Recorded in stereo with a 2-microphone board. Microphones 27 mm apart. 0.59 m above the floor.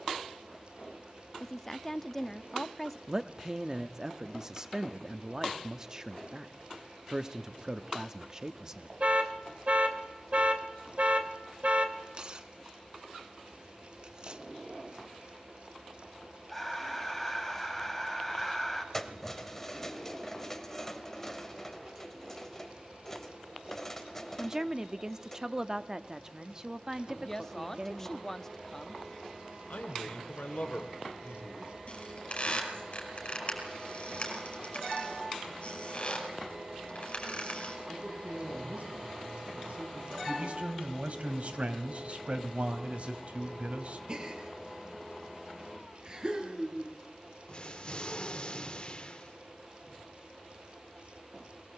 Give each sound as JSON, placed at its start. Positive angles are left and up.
{"t": 1.4, "sound": "a woman speaking", "side_deg": 15, "distance_m": 0.6}
{"t": 3.1, "sound": "a man speaking", "side_deg": -25, "distance_m": 0.7}
{"t": 9.0, "sound": "an alarm", "side_deg": -55, "distance_m": 2.0}
{"t": 12.1, "sound": "tearing paper", "side_deg": -35, "distance_m": 1.1}
{"t": 16.5, "sound": "breathing", "side_deg": 5, "distance_m": 3.5}
{"t": 18.9, "sound": "keys jangling", "side_deg": 10, "distance_m": 1.8}
{"t": 24.4, "sound": "a woman speaking", "side_deg": -20, "distance_m": 0.8}
{"t": 27.2, "sound": "a woman speaking", "side_deg": 15, "distance_m": 0.6}
{"t": 29.7, "sound": "a man speaking", "side_deg": 65, "distance_m": 1.7}
{"t": 31.9, "sound": "a squeak", "side_deg": 45, "distance_m": 5.5}
{"t": 37.9, "sound": "a man speaking", "side_deg": -70, "distance_m": 8.0}
{"t": 40.2, "sound": "a man speaking", "side_deg": -60, "distance_m": 2.5}
{"t": 44.1, "sound": "a gasp", "side_deg": -35, "distance_m": 4.0}
{"t": 47.5, "sound": "an explosion", "side_deg": 45, "distance_m": 1.0}